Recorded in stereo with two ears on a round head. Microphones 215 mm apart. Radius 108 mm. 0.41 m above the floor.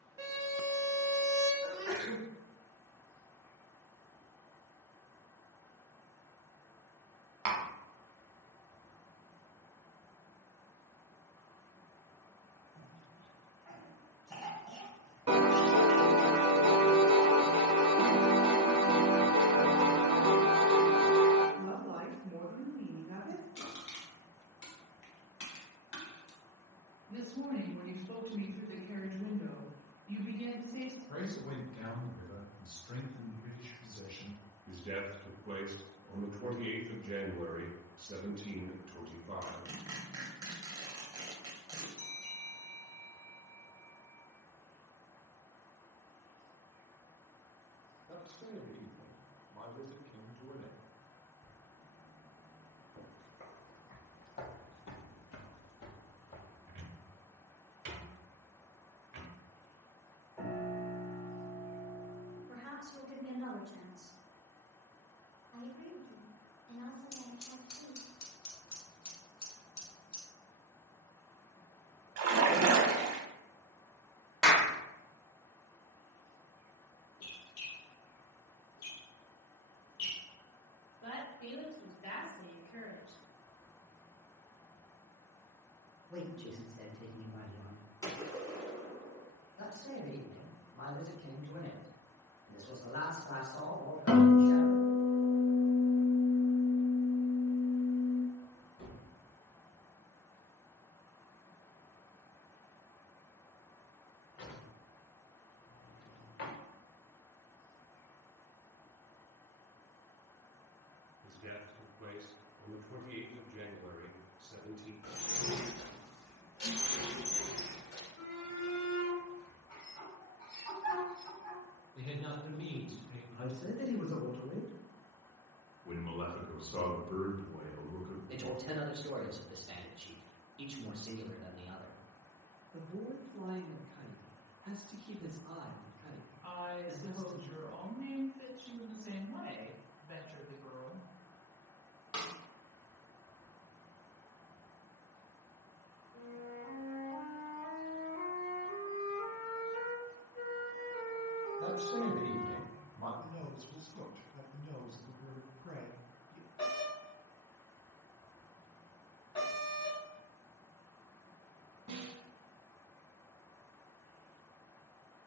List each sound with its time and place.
0.2 s a violin: 15° right (ahead or behind), 0.6 m
1.6 s a sneeze: 15° right (ahead or behind), 1.5 m
7.5 s tapping: 90° right, 0.6 m
12.8 s a cough: centre (ahead or behind), 1.7 m
15.3 s a piano: 25° right (ahead or behind), 0.7 m
21.6 s a woman speaking: 25° right (ahead or behind), 0.8 m
23.6 s crushing: 50° left (ahead or behind), 1.2 m
27.1 s a woman speaking: 10° left (ahead or behind), 1.6 m
31.1 s a man speaking: 35° left (ahead or behind), 1.0 m
34.7 s a man speaking: 20° right (ahead or behind), 1.6 m
39.4 s tearing paper: 15° right (ahead or behind), 0.6 m
42.0 s a bell: 55° left (ahead or behind), 1.9 m
48.1 s a man speaking: 5° left (ahead or behind), 1.0 m
51.4 s writing: 20° right (ahead or behind), 1.4 m
53.1 s footsteps: 30° left (ahead or behind), 1.6 m; by 56.6 s 25° left (ahead or behind), 0.9 m
56.7 s a cupboard door: 45° right (ahead or behind), 0.9 m
60.4 s a piano: 5° left (ahead or behind), 1.3 m
62.5 s a woman speaking: centre (ahead or behind), 1.3 m
65.5 s a woman speaking: 20° left (ahead or behind), 0.8 m
67.1 s scissors: 50° left (ahead or behind), 1.3 m
72.2 s a splash: 65° right (ahead or behind), 0.6 m
74.4 s a clap: centre (ahead or behind), 0.8 m
77.2 s a squeak: 70° left (ahead or behind), 1.5 m
81.0 s a woman speaking: 45° left (ahead or behind), 1.4 m
86.1 s a man speaking: 5° right (ahead or behind), 1.8 m
88.0 s a gunshot: 15° left (ahead or behind), 1.2 m
89.6 s a man speaking: 60° left (ahead or behind), 1.9 m
94.1 s a guitar: 65° left (ahead or behind), 1.1 m
98.8 s a gunshot: 40° left (ahead or behind), 1.2 m
104.4 s a drawer: 45° left (ahead or behind), 0.7 m
111.2 s a man speaking: 40° right (ahead or behind), 1.0 m
115.0 s dishes clattering: 65° left (ahead or behind), 1.7 m
118.2 s a shout: 35° left (ahead or behind), 1.2 m
122.0 s a man speaking: 20° left (ahead or behind), 1.0 m
123.3 s a man speaking: 30° left (ahead or behind), 1.4 m
125.8 s a man speaking: 20° left (ahead or behind), 0.8 m
128.3 s a man speaking: 25° right (ahead or behind), 1.0 m
132.7 s a man speaking: 20° right (ahead or behind), 0.8 m
136.4 s a woman speaking: 10° left (ahead or behind), 1.8 m
142.1 s a snare drum: 20° left (ahead or behind), 0.7 m
146.1 s a flute: 40° left (ahead or behind), 0.8 m
151.6 s a man speaking: 45° left (ahead or behind), 1.9 m
153.2 s a man speaking: 50° left (ahead or behind), 1.9 m
156.6 s a doorbell: 20° left (ahead or behind), 1.6 m
161.9 s a snare drum: 30° right (ahead or behind), 0.7 m